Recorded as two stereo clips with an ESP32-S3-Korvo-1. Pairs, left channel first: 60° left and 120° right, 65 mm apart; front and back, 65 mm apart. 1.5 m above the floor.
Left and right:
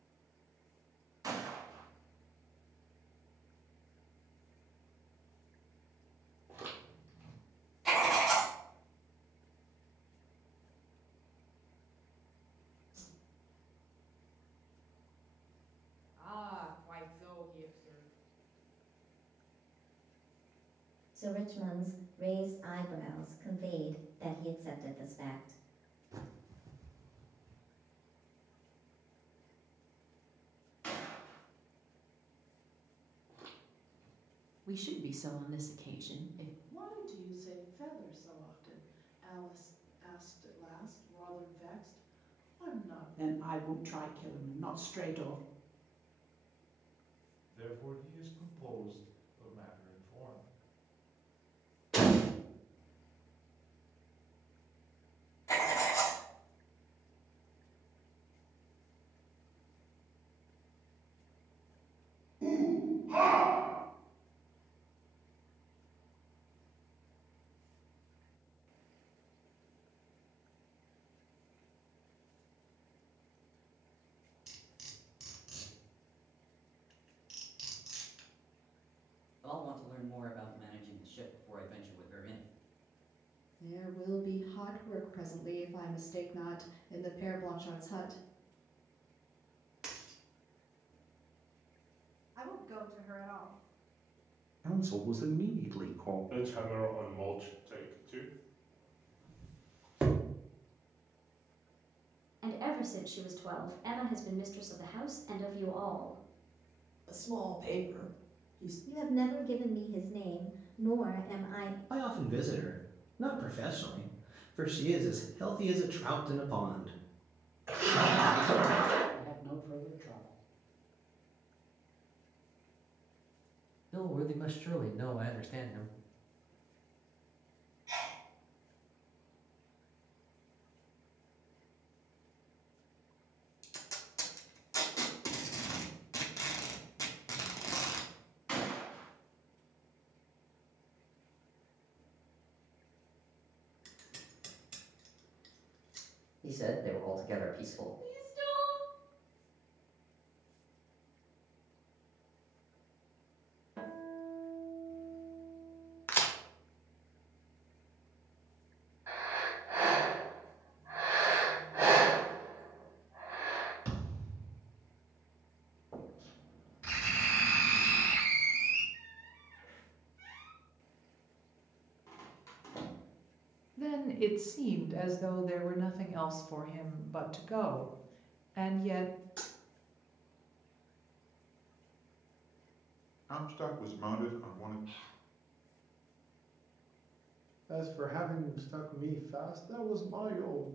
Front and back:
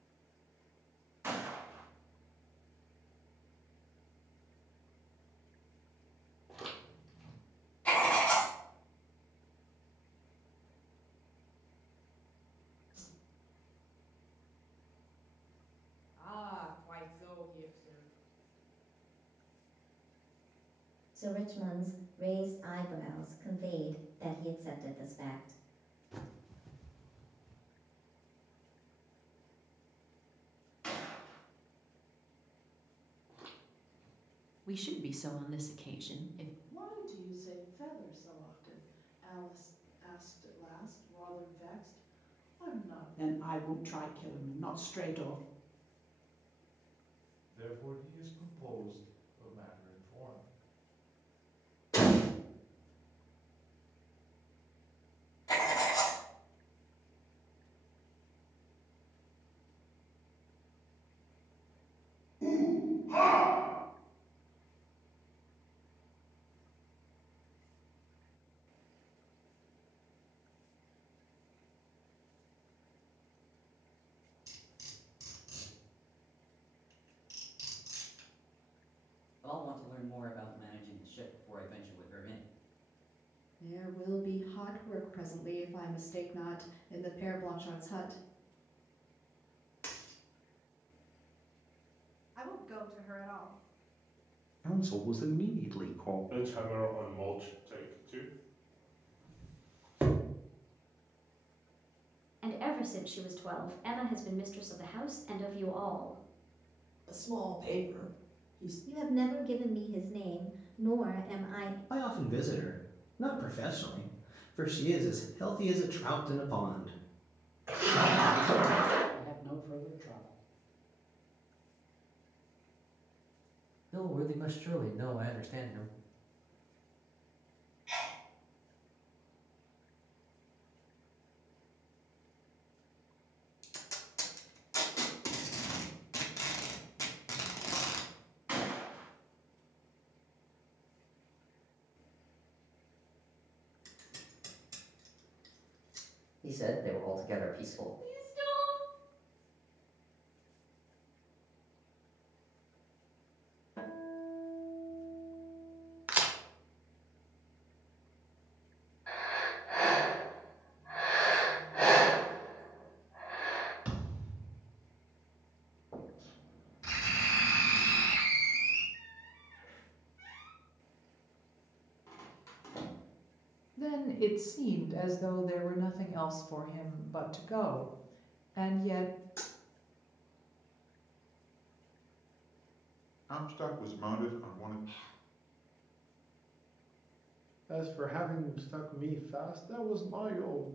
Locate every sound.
1.2 s a gunshot: 130° right, 1.0 m
6.5 s footsteps: 90° right, 1.8 m
7.8 s writing: 30° right, 1.1 m
12.9 s a whoosh: 130° right, 1.2 m
16.2 s a woman speaking: 50° right, 0.9 m
21.1 s a woman speaking: 140° right, 1.5 m
26.1 s a bird: 90° right, 0.5 m
30.8 s a gunshot: 40° left, 1.1 m
33.3 s footsteps: 130° right, 1.9 m
34.7 s a woman speaking: 90° right, 0.6 m
36.7 s a woman speaking: 15° right, 2 m
43.2 s a woman speaking: 60° right, 0.8 m
47.5 s a man speaking: 165° left, 1.5 m
51.9 s a door slam: 25° right, 2 m
55.5 s writing: 25° left, 0.8 m
62.4 s a shout: 45° right, 0.9 m
74.5 s cutlery clinking: 160° left, 1.6 m
79.4 s a man speaking: 30° right, 2 m
83.6 s a woman speaking: 50° left, 1.0 m
89.8 s a dropped coin: 40° right, 1.1 m
92.3 s a woman speaking: 95° right, 0.8 m
94.6 s a man speaking: 70° right, 0.7 m
96.3 s hammering: 175° right, 1.0 m
102.4 s a woman speaking: 110° right, 0.8 m
107.1 s a woman speaking: 160° right, 1.3 m
108.9 s a woman speaking: 105° left, 0.6 m
111.9 s a man speaking: 45° right, 0.6 m
117.7 s a splash: 150° right, 1.9 m
119.1 s a man speaking: 5° left, 1.6 m
123.9 s a man speaking: 135° left, 0.8 m
127.9 s a sneeze: 95° right, 1.1 m
133.6 s tape being pulled: 35° left, 0.7 m
138.5 s a gunshot: 135° left, 1.2 m
143.8 s scissors: 165° left, 1.2 m
146.4 s a man speaking: 140° right, 1.3 m
148.0 s crying: 115° right, 1.6 m
153.8 s a guitar: 45° right, 0.9 m
156.1 s a crack: 120° left, 0.5 m
159.1 s breathing: 65° right, 1.5 m
163.8 s a thud: 120° right, 2 m
165.9 s writing: 10° left, 2.5 m
168.9 s a squeak: 30° left, 1.1 m
173.8 s a woman speaking: 20° right, 0.7 m
179.4 s a dropped coin: 5° left, 1.9 m
183.3 s a man speaking: 25° left, 0.7 m
184.8 s whispering: 40° right, 1.1 m
187.7 s a man speaking: 105° right, 0.7 m